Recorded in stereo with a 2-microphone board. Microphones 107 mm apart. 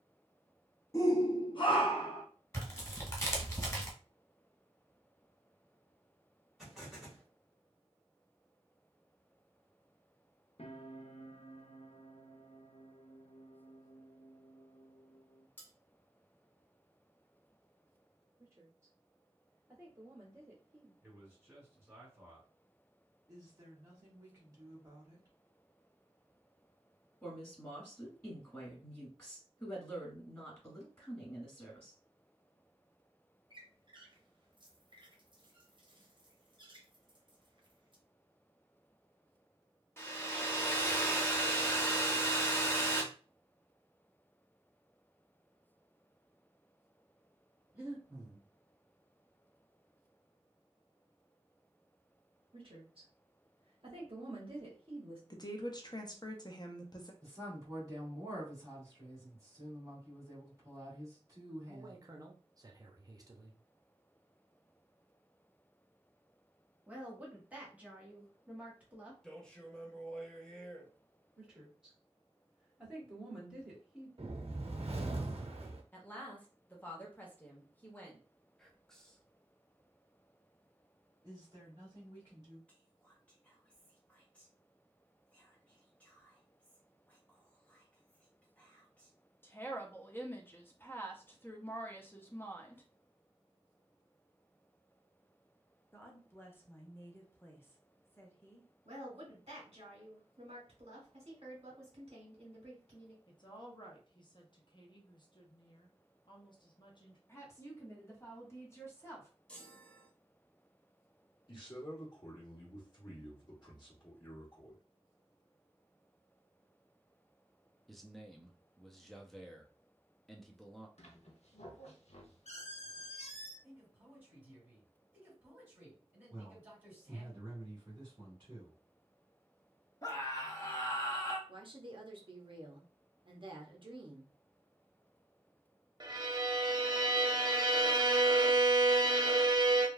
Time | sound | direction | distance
0.9 | a shout | 30° left (ahead or behind) | 0.6 m
2.5 | tearing paper | 25° left (ahead or behind) | 1.1 m
6.6 | an explosion | 5° right (ahead or behind) | 1.7 m
10.6 | a piano | 60° left (ahead or behind) | 0.6 m
15.6 | cutlery clinking | 20° left (ahead or behind) | 0.9 m
18.4 | a woman speaking | 25° right (ahead or behind) | 1.7 m
21.0 | a man speaking | 25° right (ahead or behind) | 1.9 m
23.3 | a woman speaking | 30° right (ahead or behind) | 1.4 m
27.2 | a woman speaking | 20° left (ahead or behind) | 1.4 m
33.5 | a squeak | 45° right (ahead or behind) | 0.7 m
40.0 | a hair dryer | 20° left (ahead or behind) | 0.8 m
47.7 | breathing | 25° right (ahead or behind) | 1.1 m
52.5 | a woman speaking | 55° right (ahead or behind) | 1.2 m
55.3 | a woman speaking | 40° left (ahead or behind) | 0.6 m
57.2 | a woman speaking | 35° right (ahead or behind) | 1.9 m
61.7 | a man speaking | 35° right (ahead or behind) | 0.6 m
66.9 | a woman speaking | 15° right (ahead or behind) | 1.1 m
69.2 | a man speaking | 5° left (ahead or behind) | 0.8 m
71.4 | a woman speaking | 10° right (ahead or behind) | 1.9 m
74.2 | a whoosh | 65° right (ahead or behind) | 0.6 m
75.9 | a woman speaking | 15° left (ahead or behind) | 0.9 m
78.6 | whispering | 5° left (ahead or behind) | 0.6 m
81.2 | a woman speaking | 40° right (ahead or behind) | 1.9 m
82.7 | whispering | 10° left (ahead or behind) | 0.6 m
89.4 | a woman speaking | 20° left (ahead or behind) | 0.6 m
95.9 | a woman speaking | 20° left (ahead or behind) | 0.8 m
98.8 | a woman speaking | 65° right (ahead or behind) | 1.7 m
103.3 | a woman speaking | 45° left (ahead or behind) | 0.7 m
107.3 | a woman speaking | 25° left (ahead or behind) | 1.1 m
109.5 | a chime | 10° left (ahead or behind) | 0.9 m
111.5 | a man speaking | 40° left (ahead or behind) | 1.0 m
117.9 | a man speaking | centre (ahead or behind) | 0.5 m
121.0 | a squeak | 75° left (ahead or behind) | 0.6 m
123.6 | a man speaking | 20° right (ahead or behind) | 2 m
126.3 | a man speaking | 40° right (ahead or behind) | 1.7 m
130.0 | a scream | 30° left (ahead or behind) | 0.9 m
131.5 | a woman speaking | 45° right (ahead or behind) | 0.7 m
136.0 | a violin | 40° right (ahead or behind) | 0.5 m